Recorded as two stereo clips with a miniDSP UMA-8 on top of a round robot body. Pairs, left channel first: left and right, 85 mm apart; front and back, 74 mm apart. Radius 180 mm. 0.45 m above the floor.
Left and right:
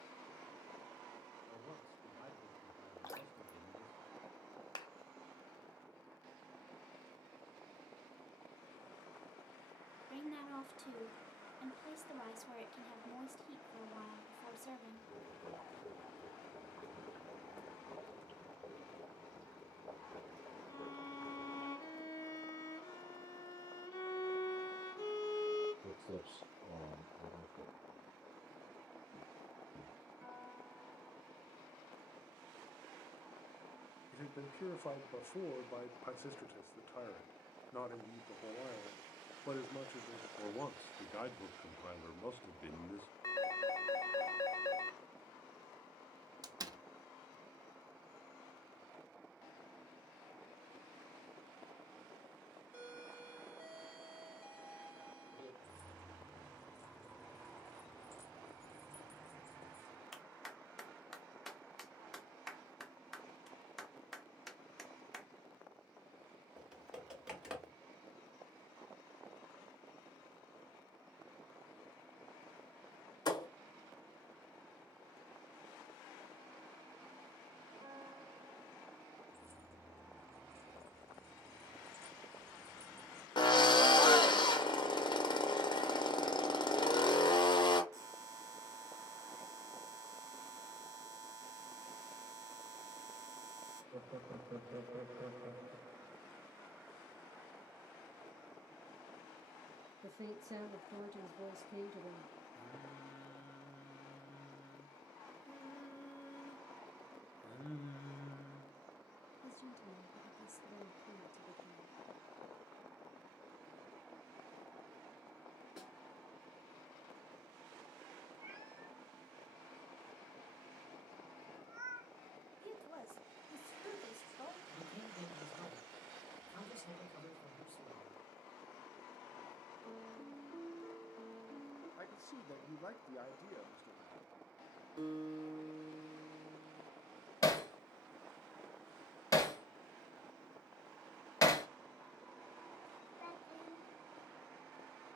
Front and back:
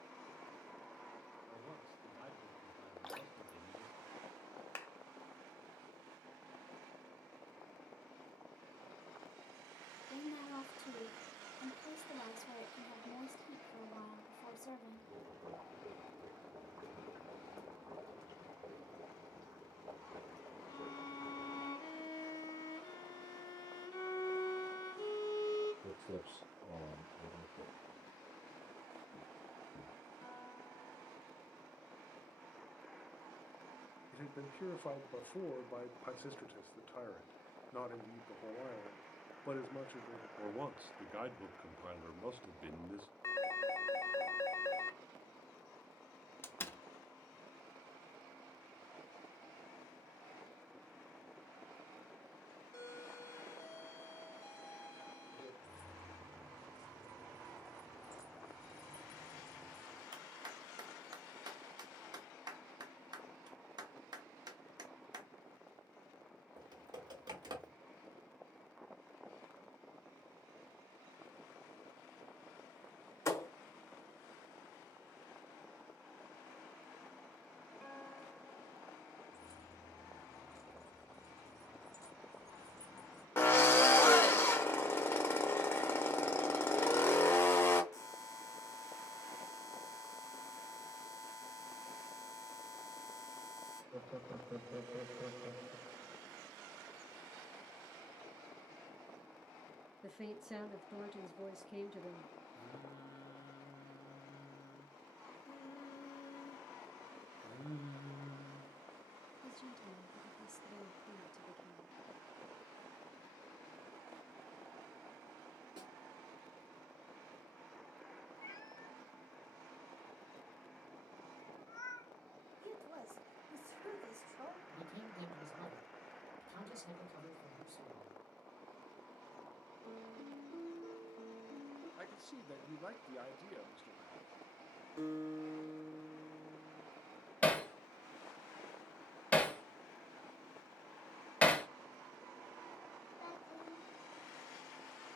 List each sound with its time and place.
1.5 s a man speaking: 125° right, 1.1 m
3.0 s dripping: 75° left, 0.9 m
4.8 s a clap: 60° left, 0.9 m
10.1 s a woman speaking: straight ahead, 1.5 m
14.9 s boiling: 160° left, 2.5 m
20.7 s a violin: 40° left, 0.7 m
25.8 s footsteps: 135° right, 0.9 m; by 29.9 s 15° left, 1.8 m
30.2 s a guitar: 35° right, 1.7 m
34.1 s a man speaking: 50° left, 0.8 m
40.4 s a man speaking: 135° left, 0.8 m
43.2 s a phone ringing: 45° left, 0.6 m
46.4 s a door slam: 55° right, 0.7 m
52.7 s a doorbell: 25° right, 2 m
55.6 s keys jangling: 35° left, 1.2 m
60.1 s a clap: straight behind, 1.1 m
66.6 s typing on a keyboard: 170° right, 1.8 m
73.2 s a thud: 50° left, 0.8 m
77.8 s a guitar: 85° right, 1.2 m
79.3 s keys jangling: 35° right, 1.0 m
83.4 s a drill: 60° left, 0.7 m
87.9 s a buzzer: 40° right, 1.2 m
93.9 s laughter: 120° right, 0.7 m
100.0 s a woman speaking: 100° right, 0.9 m
102.5 s singing: 25° left, 1.5 m
109.4 s a woman speaking: 75° left, 0.9 m
115.8 s a snare drum: 175° right, 1.9 m
118.4 s a cat meowing: 35° right, 1.1 m
122.6 s a woman speaking: 145° left, 1.7 m
124.7 s a man speaking: 160° left, 2.5 m
129.8 s a piano: 165° right, 0.6 m
132.0 s a man speaking: 100° left, 0.8 m
135.0 s a guitar: 125° right, 0.8 m
137.4 s hammering: 65° left, 1.0 m
143.2 s a child speaking: 30° left, 1.3 m